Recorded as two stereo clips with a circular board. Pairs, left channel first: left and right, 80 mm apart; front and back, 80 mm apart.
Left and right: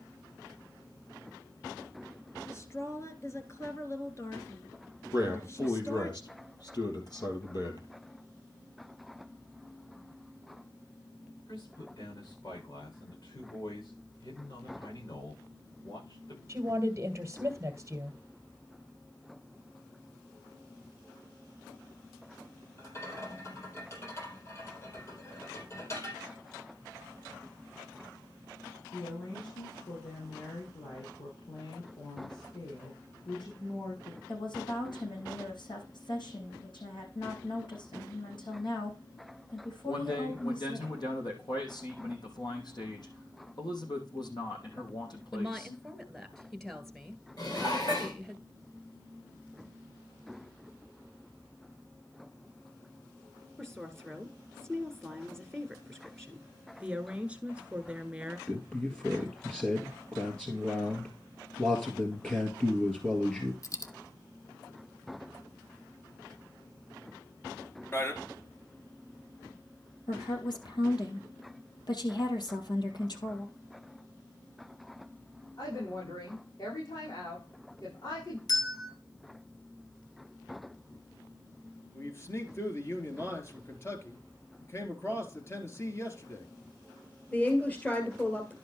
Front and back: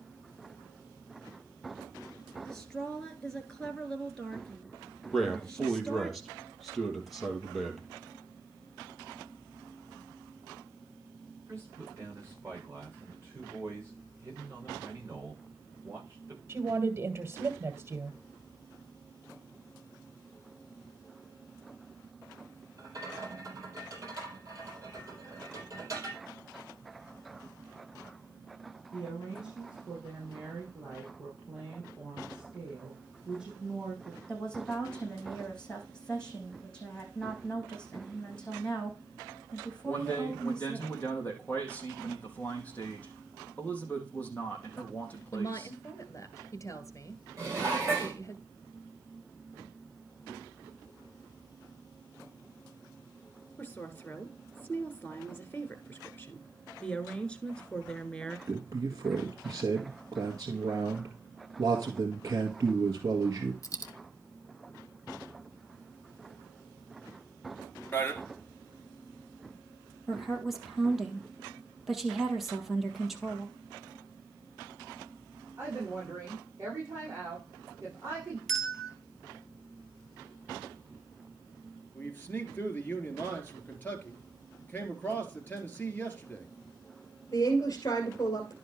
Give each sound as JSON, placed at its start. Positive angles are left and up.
{"t": 2.4, "sound": "a woman speaking", "azimuth_deg": 75, "distance_m": 2.0}
{"t": 5.1, "sound": "a man speaking", "azimuth_deg": 85, "distance_m": 3.0}
{"t": 11.5, "sound": "a man speaking", "azimuth_deg": 120, "distance_m": 8.0}
{"t": 16.5, "sound": "a woman speaking", "azimuth_deg": -145, "distance_m": 2.0}
{"t": 22.8, "sound": "a rattle", "azimuth_deg": 140, "distance_m": 4.0}
{"t": 28.9, "sound": "a woman speaking", "azimuth_deg": 100, "distance_m": 5.0}
{"t": 34.3, "sound": "a woman speaking", "azimuth_deg": 80, "distance_m": 5.5}
{"t": 39.9, "sound": "a man speaking", "azimuth_deg": 70, "distance_m": 3.5}
{"t": 45.3, "sound": "a woman speaking", "azimuth_deg": 5, "distance_m": 1.5}
{"t": 47.4, "sound": "dishes clattering", "azimuth_deg": 125, "distance_m": 6.5}
{"t": 53.6, "sound": "a woman speaking", "azimuth_deg": 20, "distance_m": 1.7}
{"t": 56.8, "sound": "a woman speaking", "azimuth_deg": -50, "distance_m": 1.1}
{"t": 58.5, "sound": "a man speaking", "azimuth_deg": 160, "distance_m": 1.7}
{"t": 63.6, "sound": "a dropped coin", "azimuth_deg": 45, "distance_m": 1.0}
{"t": 67.9, "sound": "a man speaking", "azimuth_deg": 50, "distance_m": 1.7}
{"t": 70.1, "sound": "a woman speaking", "azimuth_deg": 90, "distance_m": 2.5}
{"t": 75.6, "sound": "a woman speaking", "azimuth_deg": 120, "distance_m": 6.5}
{"t": 78.5, "sound": "a bell", "azimuth_deg": 85, "distance_m": 2.0}
{"t": 82.0, "sound": "a man speaking", "azimuth_deg": 60, "distance_m": 2.5}
{"t": 87.3, "sound": "a woman speaking", "azimuth_deg": 25, "distance_m": 2.0}